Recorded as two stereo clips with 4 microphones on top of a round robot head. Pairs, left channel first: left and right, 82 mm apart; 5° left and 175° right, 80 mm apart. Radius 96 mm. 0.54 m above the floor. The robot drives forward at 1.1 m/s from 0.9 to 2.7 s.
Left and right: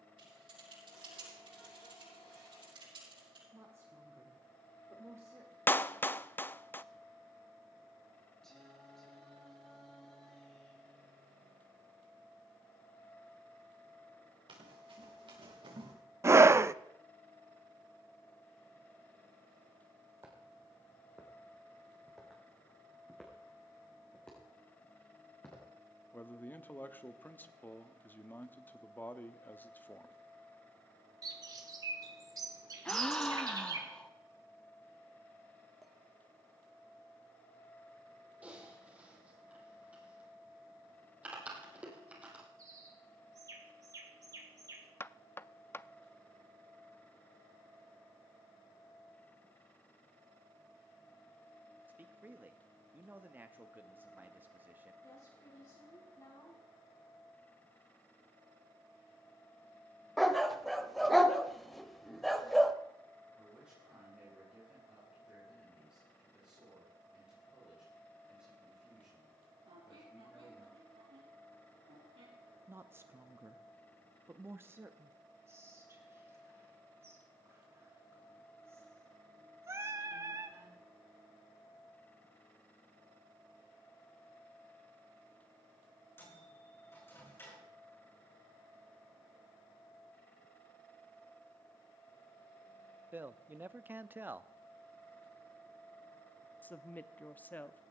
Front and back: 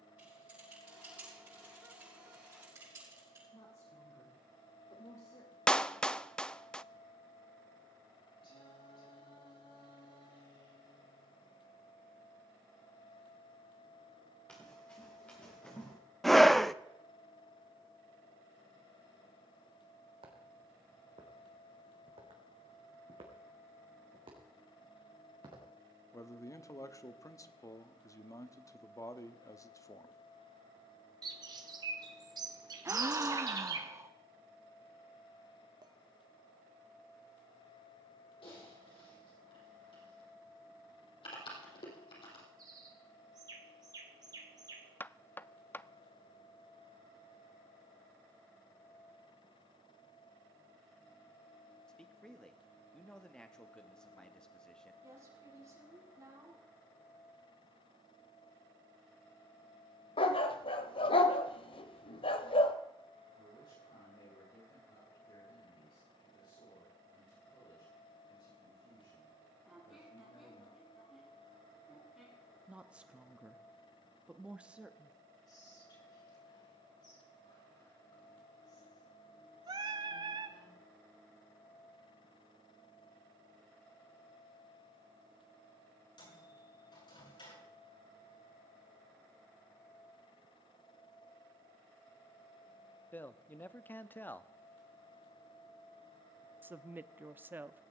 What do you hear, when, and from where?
0.2 s typing on a keyboard: 100° right, 8 m; by 3.4 s 110° right, 9 m
3.5 s a woman speaking: 40° right, 2 m
5.7 s a clap: 75° left, 0.6 m
8.4 s singing: 5° left, 8.5 m
14.5 s running footsteps: 70° right, 4 m
16.2 s a scream: 80° right, 0.7 m
20.2 s footsteps: 155° right, 2.5 m; by 25.6 s 160° left, 4 m
26.1 s a man speaking: 30° left, 1.1 m
31.2 s a bird: 135° right, 1.5 m
32.9 s a gasp: 160° left, 1.2 m
35.8 s a clink: straight behind, 1.1 m
38.4 s typing on a keyboard: 15° right, 5 m
42.6 s a bird: 135° right, 2 m
45.0 s knocking: 55° left, 0.5 m
51.9 s a man speaking: 60° right, 1.0 m
55.0 s a woman speaking: 140° left, 5.5 m
60.2 s a dog barking: straight ahead, 1.2 m
63.4 s a man speaking: 10° right, 8 m
69.7 s a squeak: 90° right, 5.5 m
72.7 s a woman speaking: 110° right, 0.8 m
75.5 s whispering: 35° right, 9.5 m
79.7 s singing: 145° right, 1.0 m
86.2 s a microwave: 30° left, 8 m
93.1 s a man speaking: 40° right, 0.7 m
96.6 s a woman speaking: 140° left, 0.7 m